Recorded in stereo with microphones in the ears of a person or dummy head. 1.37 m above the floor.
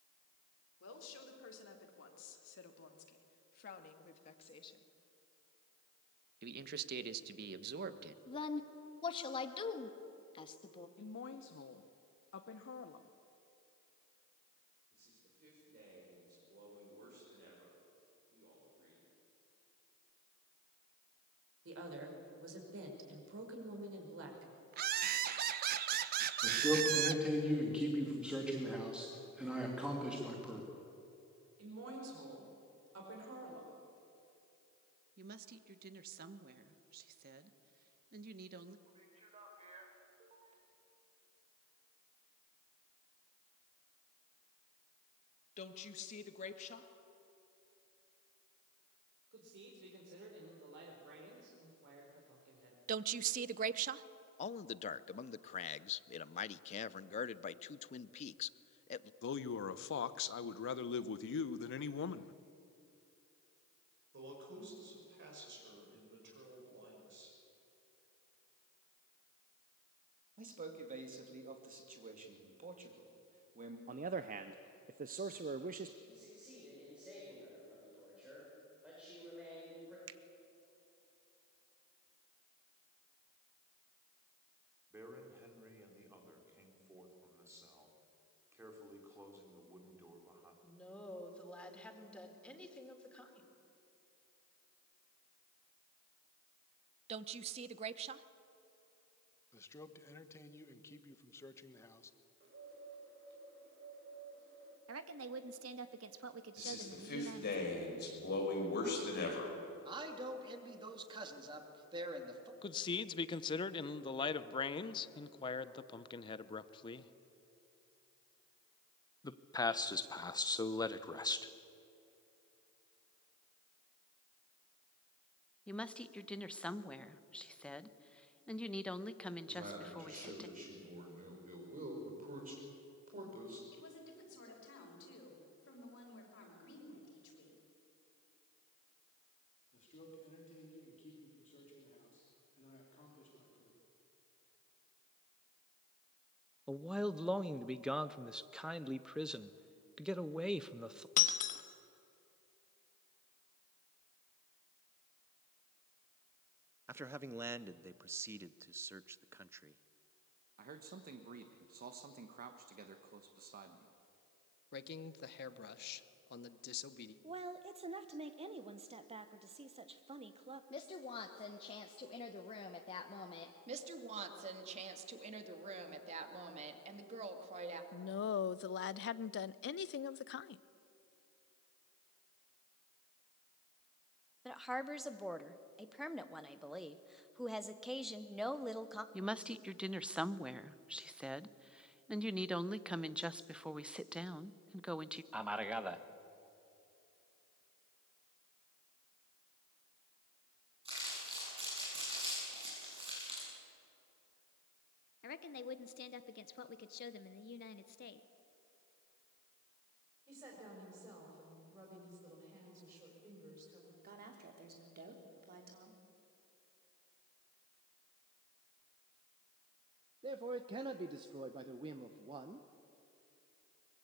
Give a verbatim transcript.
Well, show the person up at once, said Oblonsky, frowning with vexation. To be interested is to be absorbed in. Then, what shall I do? Asked the boy. In Moyne's home, up in Harlem. This is the fifth day and it's blowing worse than ever. We all agree. The other was a bent and broken woman in black. I strove to entertain you and keep you from searching the house, and I accomplished my purpose. In Moyne's home, up in Harlem. You must eat your dinner somewhere, she said, and you need only... Don't you see the grape shop? Could seeds be considered in the light of brains? Inquired Kropotkin. Don't you see the grape shop? All in the dark, among the crags, in a mighty cavern guarded by two twin peaks. At... Though you are a fox, I would rather live with you than any woman. The Leucosa surpasses her in maternal blindness. I spoke evasively of the situation in Portugal, where... On the other hand, if the sorcerer wishes... He succeeded in saving her from torture, but she remained... Baron Henry and the other came forth from the cell, carefully closing the wooden door behind them. No, the lad hadn't done anything of the kind. Don't you see the grape shop? I strove to entertain you and keep you from searching the house. I reckon they wouldn't stand up against what we could show them. This is the fifth day, and it's blowing worse than ever. I don't envy those cousins up there in the... Could seeds be considered in the light of brains? Inquired the Pumpkinhead abruptly. The past is past, so let it rest. You must eat your dinner somewhere, she said, and you need only come in just before we sit down. She approached Porthos. It was a different sort of town, too, from the one where Farmer Green went each week. I strove to entertain you and keep you from searching the house, and I accomplished my purpose. A wild longing to be gone from this kindly prison, to get away from the th- After having landed, they proceeded to search the country. I heard something breathing, saw something crouched together close beside me. Raking the hairbrush on the disobedient... Well, it's enough to make anyone step backward to see such funny club... Mister Watson chanced to enter the room at that moment. Mister Watson chanced to enter the room at that moment, and the girl cried out... No, the lad hadn't done anything of the kind. But it harbors a boarder, a permanent one, I believe, who has occasioned no little... Com- you must eat your dinner somewhere, she said, and you need only come in just before we sit down and go into... Amargada. I reckon they wouldn't stand up against what we could show them in the United States. He sat down himself, and rubbing his little hands with short fingers, covered... Gone after it, there's no doubt, replied Tom. Therefore it cannot be destroyed by the whim of one.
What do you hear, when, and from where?
0.8 s a woman speaking: 85° left, 3.5 m; by 4.9 s 25° left (ahead or behind), 1.6 m
6.4 s a man speaking: 55° right (ahead or behind), 1.3 m
8.3 s a woman speaking: 35° left (ahead or behind), 1.7 m
11.0 s a woman speaking: 60° left (ahead or behind), 1.0 m
14.9 s a man speaking: 55° right (ahead or behind), 6 m
21.6 s a woman speaking: 75° right (ahead or behind), 5.5 m
24.7 s laughter: 55° right (ahead or behind), 1.1 m
26.4 s a man speaking: 5° right (ahead or behind), 2.5 m
31.6 s a woman speaking: 90° right, 4.5 m
35.2 s a woman speaking: 55° right (ahead or behind), 1.5 m
38.9 s a man speaking: 40° right (ahead or behind), 4.5 m
45.6 s a woman speaking: 45° left (ahead or behind), 1.9 m
49.3 s a man speaking: 60° right (ahead or behind), 4 m
52.9 s a woman speaking: 45° right (ahead or behind), 0.8 m
54.4 s a man speaking: 40° left (ahead or behind), 0.7 m
59.2 s a man speaking: 65° left (ahead or behind), 0.8 m
64.1 s a man speaking: 65° right (ahead or behind), 6 m
70.4 s a man speaking: 45° right (ahead or behind), 2.5 m
73.9 s a man speaking: 45° right (ahead or behind), 0.7 m
76.0 s a man speaking: 5° right (ahead or behind), 6 m
80.1 s a finger snap: 75° right (ahead or behind), 1.0 m
84.9 s a man speaking: 20° right (ahead or behind), 3.5 m
90.6 s a woman speaking: 10° left (ahead or behind), 3.5 m
97.1 s a woman speaking: 35° right (ahead or behind), 0.7 m
99.5 s a man speaking: 20° left (ahead or behind), 1.4 m
102.4 s a bird: 65° right (ahead or behind), 3.5 m
104.9 s a woman speaking: 80° right, 1.4 m
106.6 s a man speaking: 55° left (ahead or behind), 5 m
109.8 s a man speaking: 25° right (ahead or behind), 3 m
112.6 s a man speaking: 30° left (ahead or behind), 1.0 m
119.2 s a man speaking: 15° left (ahead or behind), 0.9 m
125.7 s a woman speaking: 5° left (ahead or behind), 0.8 m
129.5 s a man speaking: 45° right (ahead or behind), 5.5 m
133.7 s a woman speaking: 80° left, 5.5 m
139.7 s a man speaking: 40° left (ahead or behind), 3 m
146.7 s a man speaking: 5° right (ahead or behind), 0.5 m
151.2 s breaking glass: 55° left (ahead or behind), 1.3 m
156.9 s a man speaking: 10° right (ahead or behind), 0.6 m
160.6 s a man speaking: 50° right (ahead or behind), 1.2 m
164.7 s a man speaking: 60° left (ahead or behind), 1.1 m
167.2 s a woman speaking: 35° right (ahead or behind), 1.2 m
170.7 s a woman speaking: 35° left (ahead or behind), 1.2 m
173.7 s a woman speaking: 40° right (ahead or behind), 2.5 m
177.9 s a woman speaking: 60° left (ahead or behind), 0.6 m
184.4 s a woman speaking: 5° right (ahead or behind), 0.9 m
189.1 s a woman speaking: 5° right (ahead or behind), 0.6 m
195.3 s a man speaking: 5° right (ahead or behind), 1.1 m
200.8 s crumpling: 30° right (ahead or behind), 8.5 m
205.2 s a woman speaking: 60° left (ahead or behind), 0.9 m
210.3 s a woman speaking: 20° right (ahead or behind), 5.5 m
214.0 s a woman speaking: 55° right (ahead or behind), 3 m
220.2 s a man speaking: 25° right (ahead or behind), 0.9 m